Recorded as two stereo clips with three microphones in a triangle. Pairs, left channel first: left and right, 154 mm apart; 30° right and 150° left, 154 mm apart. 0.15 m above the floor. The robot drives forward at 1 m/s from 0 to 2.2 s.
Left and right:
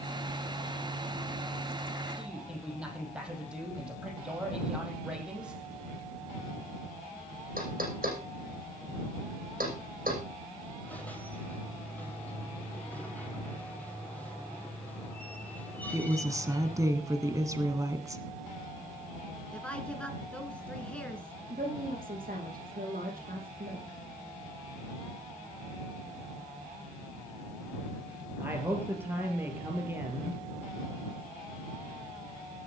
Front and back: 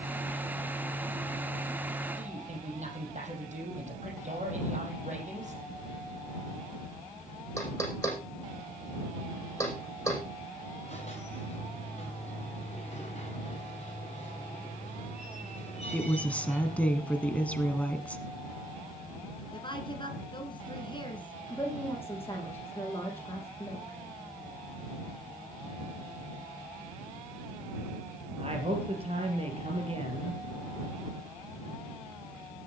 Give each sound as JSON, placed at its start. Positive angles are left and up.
{"t": 2.2, "sound": "a man speaking", "azimuth_deg": -175, "distance_m": 5.0}
{"t": 7.6, "sound": "knocking", "azimuth_deg": -100, "distance_m": 6.5}
{"t": 10.8, "sound": "a squeak", "azimuth_deg": 10, "distance_m": 2.5}
{"t": 15.9, "sound": "a woman speaking", "azimuth_deg": -95, "distance_m": 1.5}
{"t": 19.5, "sound": "a woman speaking", "azimuth_deg": 10, "distance_m": 2.0}
{"t": 21.5, "sound": "a woman speaking", "azimuth_deg": -105, "distance_m": 5.0}
{"t": 28.4, "sound": "a man speaking", "azimuth_deg": -165, "distance_m": 3.0}